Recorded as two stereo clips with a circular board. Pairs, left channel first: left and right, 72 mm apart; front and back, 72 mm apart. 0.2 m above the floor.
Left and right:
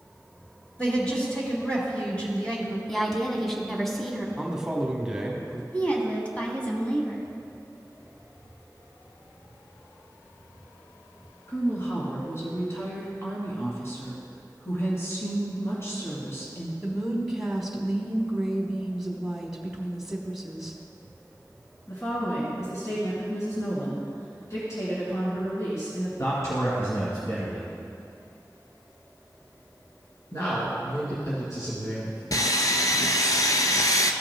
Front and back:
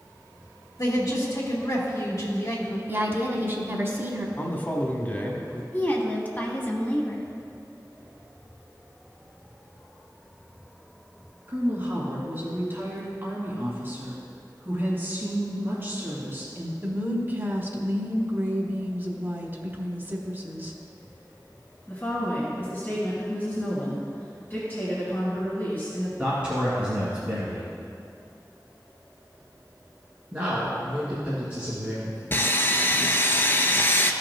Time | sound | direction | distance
0.8 | a man speaking | 20° left | 2.5 m
2.9 | a woman speaking | 175° left | 1.1 m
4.4 | a man speaking | 20° right | 1.1 m
5.7 | a woman speaking | 35° left | 1.3 m
11.5 | a woman speaking | 130° left | 2 m
16.8 | a woman speaking | 170° right | 1.1 m
21.9 | a woman speaking | 55° left | 2.5 m
26.2 | a man speaking | 110° left | 1.8 m
30.3 | a man speaking | 115° left | 1.7 m
32.3 | sawing | 60° left | 0.6 m